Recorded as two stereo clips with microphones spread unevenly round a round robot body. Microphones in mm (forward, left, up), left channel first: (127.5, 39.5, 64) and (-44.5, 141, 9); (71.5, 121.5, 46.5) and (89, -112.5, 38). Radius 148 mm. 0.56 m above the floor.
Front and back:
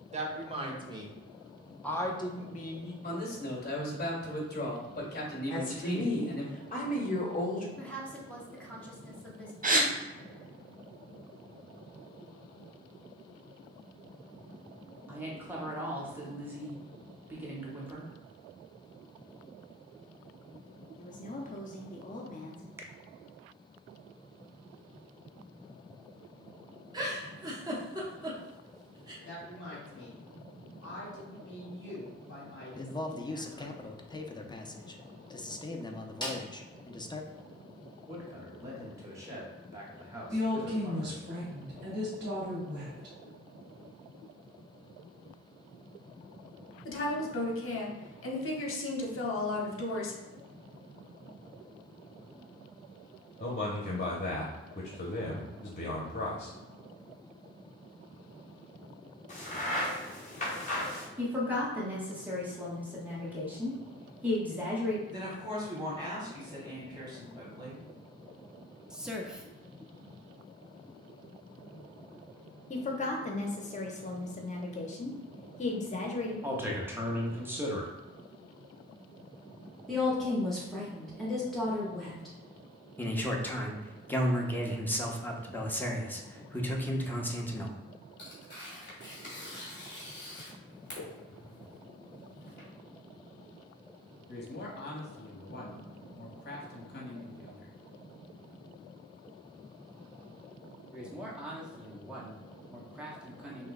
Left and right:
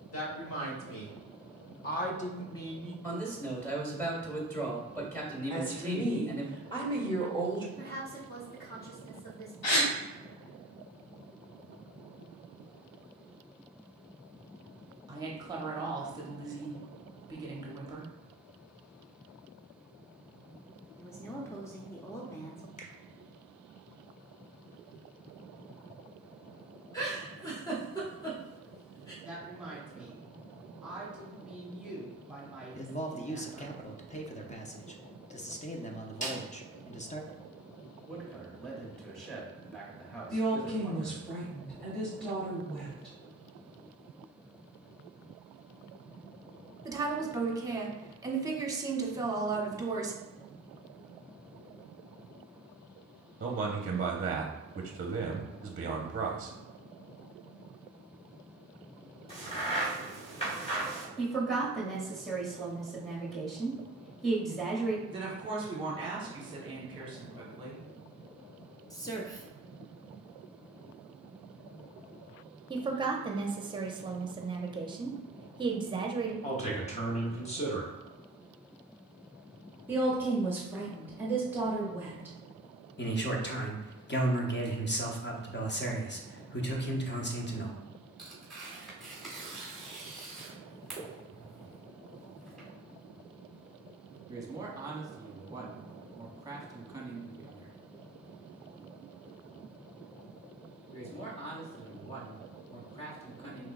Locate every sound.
0.1 s a woman speaking: 105° left, 1.5 m; by 2.9 s 5° left, 0.8 m
3.0 s a man speaking: 15° left, 2.0 m
5.5 s a woman speaking: 25° left, 1.6 m
7.8 s a woman speaking: 70° left, 1.4 m
9.6 s a gasp: 110° left, 1.0 m
15.1 s a woman speaking: 150° right, 0.8 m
21.0 s a woman speaking: 20° left, 0.7 m
22.8 s a finger snap: 120° left, 0.7 m
26.9 s a giggle: 160° left, 1.0 m
29.2 s a woman speaking: straight ahead, 1.8 m
32.8 s a man speaking: 50° left, 0.7 m
36.2 s a snare drum: 50° left, 1.5 m
38.1 s a man speaking: 175° right, 1.0 m
40.3 s a woman speaking: straight behind, 1.9 m
46.9 s a woman speaking: 15° right, 1.2 m
53.4 s a man speaking: 85° right, 0.7 m
59.3 s a crack: 30° left, 1.7 m
61.2 s a woman speaking: 175° right, 1.2 m
65.1 s a woman speaking: 150° right, 1.1 m
68.9 s a woman speaking: 145° left, 0.7 m
72.7 s a woman speaking: 65° right, 0.7 m
76.4 s a man speaking: 120° left, 1.0 m
79.9 s a woman speaking: 155° right, 0.7 m
83.0 s a man speaking: 60° left, 1.0 m
88.2 s tearing paper: 5° left, 1.9 m
94.3 s a man speaking: 25° right, 1.2 m
100.9 s a man speaking: 115° left, 1.2 m